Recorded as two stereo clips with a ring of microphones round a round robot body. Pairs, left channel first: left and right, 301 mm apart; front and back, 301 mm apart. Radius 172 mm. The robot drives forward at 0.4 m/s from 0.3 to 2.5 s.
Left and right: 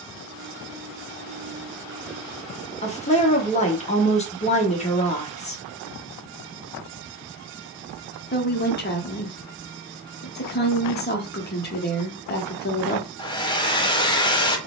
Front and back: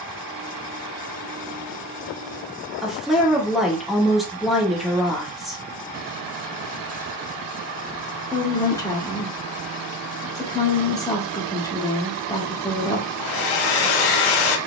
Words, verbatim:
A flare of light almost blinded her eyes. "Oh, we went traveling. It's a kindly and softly country there, back of Philadelphia."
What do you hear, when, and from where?
2.8 s a woman speaking: 90° left, 1.0 m
8.3 s a woman speaking: 70° left, 1.1 m
13.2 s a hair dryer: 15° left, 0.7 m